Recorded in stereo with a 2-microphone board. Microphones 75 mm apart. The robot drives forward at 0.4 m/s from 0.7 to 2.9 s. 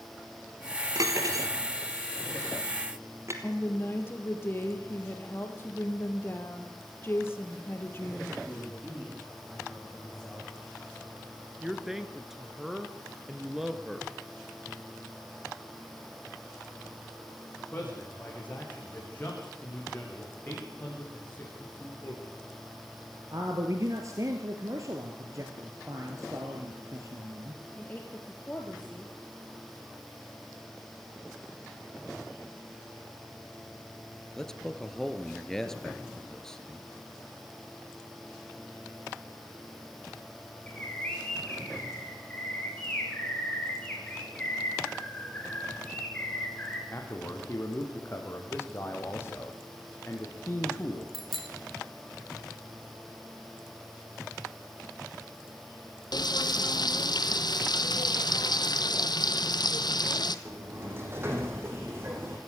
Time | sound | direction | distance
0.9 | cutlery clinking | 55° right (ahead or behind) | 1.8 m
3.4 | a woman speaking | 30° left (ahead or behind) | 3 m
8.4 | a man speaking | 5° left (ahead or behind) | 10 m
11.6 | a man speaking | 5° right (ahead or behind) | 1.5 m
17.7 | a man speaking | 25° left (ahead or behind) | 7.5 m
23.3 | a man speaking | 45° right (ahead or behind) | 2 m
27.8 | a woman speaking | 20° left (ahead or behind) | 2.5 m
34.4 | a man speaking | 10° left (ahead or behind) | 1.6 m
40.7 | a bird | 15° left (ahead or behind) | 5 m
46.9 | a man speaking | 35° left (ahead or behind) | 4.5 m
51.1 | a bicycle bell | centre (ahead or behind) | 2.5 m
56.1 | frying | 75° left (ahead or behind) | 1.1 m
60.5 | a sliding door | 35° right (ahead or behind) | 4 m